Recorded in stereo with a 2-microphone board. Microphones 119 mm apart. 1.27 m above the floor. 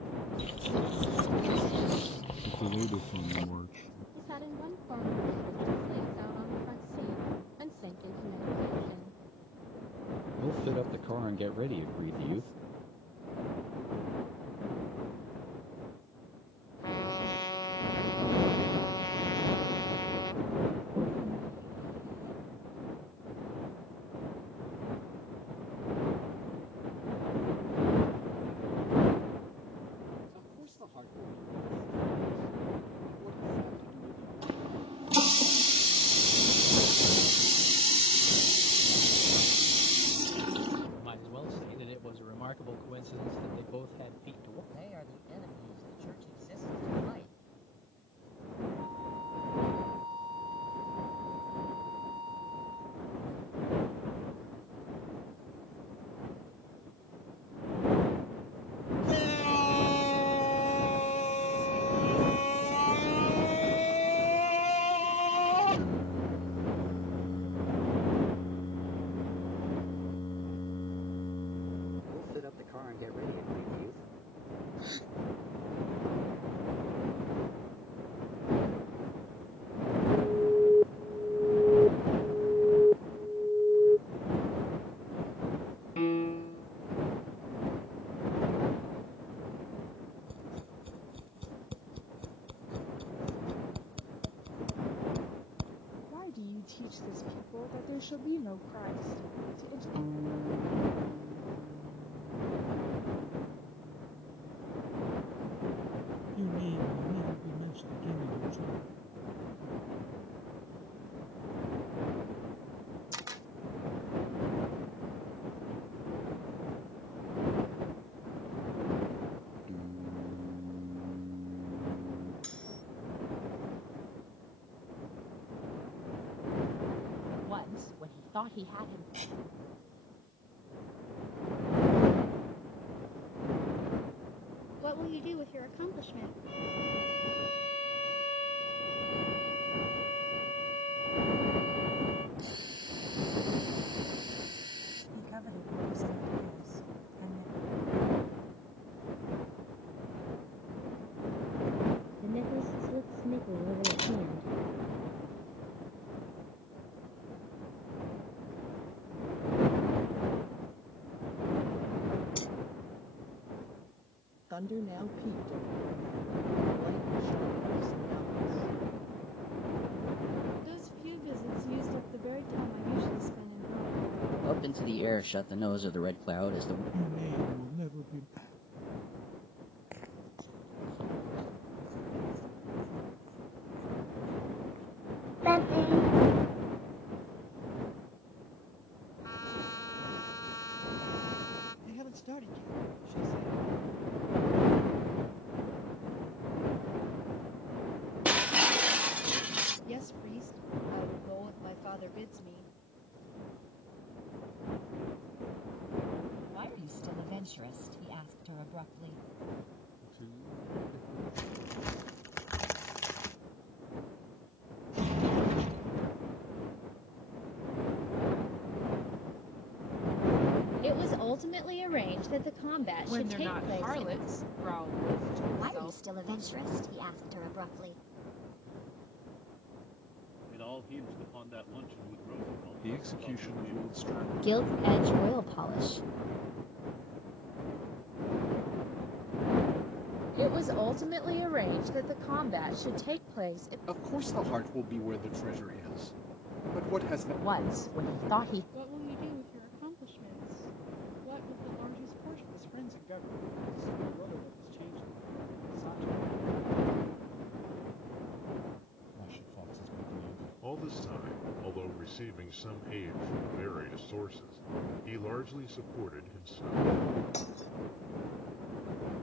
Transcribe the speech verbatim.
The latest on the march. He sat in one corner, face out on the front seat, and sank into meditation. We'll fit up the car and get ready, agreed the youth. Coincidence that they both had feet to walk. They are the enemies the church exists to fight. And get ready, agreed the youth. Why do you teach this people that there shall be no Christ? To You mean you need to be mentioned again in your church? Once, when he thought he had him. What will you do with your accomplishment? He coveted what was not his, and the necklace slipped sneakily over his hand. Thunder now peaked over the light shone across the mountains. Those few visits used up the very time I usually spend in Rome. Up into the air shot the nose of the red cloud as the your name will never be. They haven't started yet, she said. Yes, priest, I will go if my father bids me. Why are you still a venturist? He asked her abruptly. It was ultimately arranged that the combat when should take place. When they're not harlots, growled Ruth to herself. Why are you still a venturist? He asked her abruptly. All hinged upon that luncheon with Roosevelt. The execution of Lord Stratton. Gilt edge oil polish. It was ultimately arranged that the combat should take place. Of course the heart will be where the treasure is. But what has that... Once, when he thought he... What will you do with your accomplishments? What with the largest portion? His friends in government. His brother that has changed him. All this time, although receiving some aid from various sources, he largely supported himself.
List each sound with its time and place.
0.4 s chewing: 60° left (ahead or behind)
2.5 s a man speaking: 85° left
4.2 s a woman speaking: 35° right (ahead or behind)
10.4 s a man speaking: 50° right (ahead or behind)
16.8 s a trumpet: 30° left (ahead or behind)
20.9 s a toilet flushing: 20° right (ahead or behind)
30.3 s a man speaking: 60° right (ahead or behind)
34.4 s a running tap: 55° right (ahead or behind)
41.0 s a man speaking: 55° left (ahead or behind)
44.7 s a man speaking: 5° left (ahead or behind)
48.8 s a flute: 45° right (ahead or behind)
59.1 s a shout: 80° left
65.8 s singing: 45° left (ahead or behind)
72.1 s a man speaking: 25° right (ahead or behind)
74.8 s a gasp: 35° right (ahead or behind)
80.1 s an alarm: 15° right (ahead or behind)
86.0 s a piano: 85° left
90.3 s tapping: 50° right (ahead or behind)
96.1 s a woman speaking: 35° left (ahead or behind)
100.0 s a guitar: 60° right (ahead or behind)
106.4 s a man speaking: 70° right (ahead or behind)
113.1 s a camera shutter: 30° right (ahead or behind)
119.7 s singing: 60° right (ahead or behind)
122.4 s cutlery clinking: 5° left (ahead or behind)
127.5 s a woman speaking: 40° right (ahead or behind)
129.1 s tearing paper: 85° right
134.8 s a woman speaking: 80° left
136.5 s a violin: 65° left (ahead or behind)
142.4 s a drill: 40° right (ahead or behind)
145.1 s a woman speaking: 25° right (ahead or behind)
152.2 s a woman speaking: 75° right (ahead or behind)
153.8 s a camera shutter: 60° left (ahead or behind)
162.4 s keys jangling: 50° left (ahead or behind)
164.5 s a woman speaking: 30° right (ahead or behind)
170.7 s a woman speaking: 60° right (ahead or behind)
174.4 s a man speaking: 45° left (ahead or behind)
176.9 s a man speaking: 85° right
178.4 s a gunshot: 25° left (ahead or behind)
179.9 s footsteps: 15° right (ahead or behind); by 185.3 s 60° right (ahead or behind)
185.4 s a child speaking: 15° right (ahead or behind)
189.2 s a trumpet: 25° left (ahead or behind)
191.8 s a man speaking: 75° left (ahead or behind)
198.2 s breaking glass: 10° right (ahead or behind)
199.9 s a woman speaking: 70° left (ahead or behind)
206.5 s a woman speaking: 50° right (ahead or behind)
210.0 s a man speaking: 35° left (ahead or behind)
211.4 s a crack: 20° left (ahead or behind)
214.9 s a sliding door: 70° right (ahead or behind)
220.8 s a woman speaking: 75° left (ahead or behind)
223.0 s a woman speaking: centre (ahead or behind)
225.6 s a woman speaking: 35° right (ahead or behind)
230.5 s a man speaking: 10° left (ahead or behind)
232.8 s a man speaking: 5° left (ahead or behind)
234.4 s a woman speaking: 45° left (ahead or behind)
240.4 s a woman speaking: 30° right (ahead or behind)
243.9 s a man speaking: centre (ahead or behind)
247.4 s a woman speaking: 30° left (ahead or behind)
248.7 s a woman speaking: 85° right
252.5 s a man speaking: 65° left (ahead or behind)
259.1 s a man speaking: 70° left (ahead or behind)
260.6 s a man speaking: 5° left (ahead or behind)
267.3 s breaking glass: 70° left (ahead or behind)